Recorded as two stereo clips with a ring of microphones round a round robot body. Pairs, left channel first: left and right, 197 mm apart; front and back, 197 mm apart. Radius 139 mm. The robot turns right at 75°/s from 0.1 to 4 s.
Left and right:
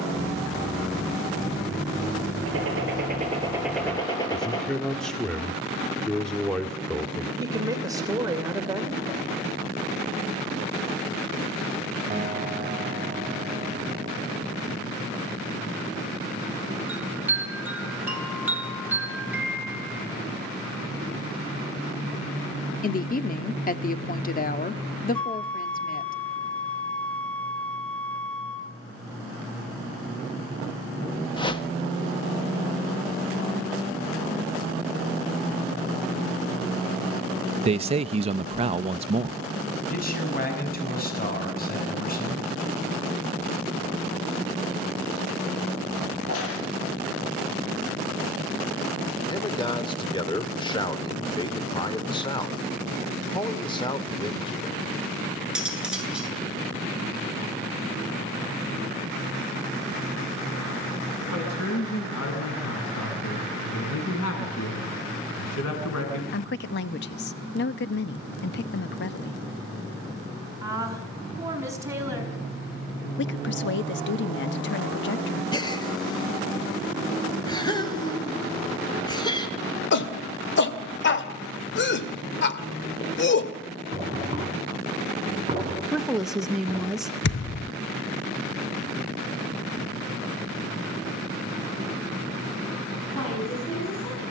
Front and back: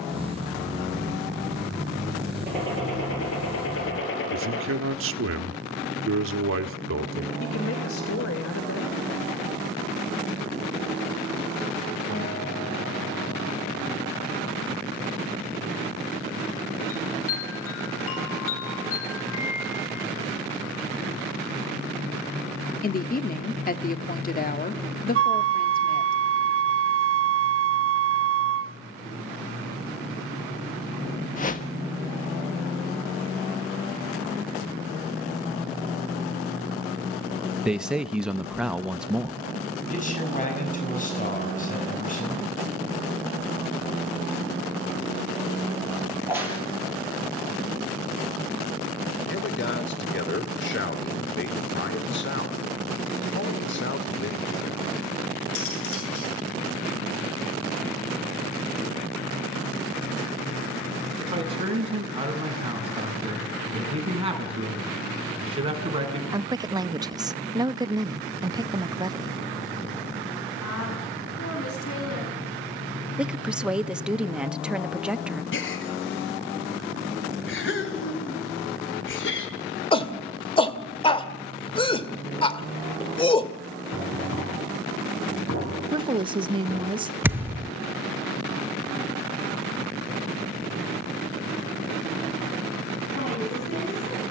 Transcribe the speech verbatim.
If you cannot swim, here is a life belt. You can make a story out of that. In the evening, at the appointed hour, the four friends met. They say he's on the prowl once more. Hitch your wagon to a star, said Emerson. And the guys together, shouting, faded high in the south. Call it the South Wind. I turned you out of the house, Doctor. Anything happened to you? She left the record. I'm quick at languages. Know a good many, and pick them up readily. Ah, uh, poor Miss Taylor. We could persuade this duty man to turn the projector on. Riffle, his name was.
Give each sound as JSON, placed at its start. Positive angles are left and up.
{"t": 2.5, "sound": "a gunshot", "azimuth_deg": -95, "distance_m": 6.0}
{"t": 4.3, "sound": "a man speaking", "azimuth_deg": 175, "distance_m": 1.4}
{"t": 7.4, "sound": "a woman speaking", "azimuth_deg": -20, "distance_m": 3.0}
{"t": 12.1, "sound": "a guitar", "azimuth_deg": -40, "distance_m": 3.0}
{"t": 16.9, "sound": "a chime", "azimuth_deg": -10, "distance_m": 3.5}
{"t": 22.8, "sound": "a woman speaking", "azimuth_deg": 45, "distance_m": 1.4}
{"t": 25.1, "sound": "a flute", "azimuth_deg": 175, "distance_m": 0.9}
{"t": 31.4, "sound": "a whoosh", "azimuth_deg": 30, "distance_m": 1.5}
{"t": 37.6, "sound": "a man speaking", "azimuth_deg": -95, "distance_m": 0.6}
{"t": 39.9, "sound": "a man speaking", "azimuth_deg": 50, "distance_m": 6.0}
{"t": 46.1, "sound": "a crack", "azimuth_deg": 100, "distance_m": 7.5}
{"t": 49.3, "sound": "a man speaking", "azimuth_deg": 25, "distance_m": 2.5}
{"t": 55.5, "sound": "cutlery clinking", "azimuth_deg": -5, "distance_m": 8.0}
{"t": 61.2, "sound": "a man speaking", "azimuth_deg": 120, "distance_m": 6.5}
{"t": 66.3, "sound": "a woman speaking", "azimuth_deg": 110, "distance_m": 0.6}
{"t": 70.6, "sound": "a woman speaking", "azimuth_deg": -15, "distance_m": 7.0}
{"t": 73.2, "sound": "a woman speaking", "azimuth_deg": 95, "distance_m": 1.0}
{"t": 75.5, "sound": "a gasp", "azimuth_deg": 20, "distance_m": 2.0}
{"t": 79.9, "sound": "a shout", "azimuth_deg": 65, "distance_m": 2.5}
{"t": 83.9, "sound": "knocking", "azimuth_deg": -30, "distance_m": 10.0}
{"t": 85.9, "sound": "a woman speaking", "azimuth_deg": -175, "distance_m": 0.7}
{"t": 87.2, "sound": "a thud", "azimuth_deg": 100, "distance_m": 0.6}
{"t": 93.1, "sound": "a woman speaking", "azimuth_deg": 30, "distance_m": 8.5}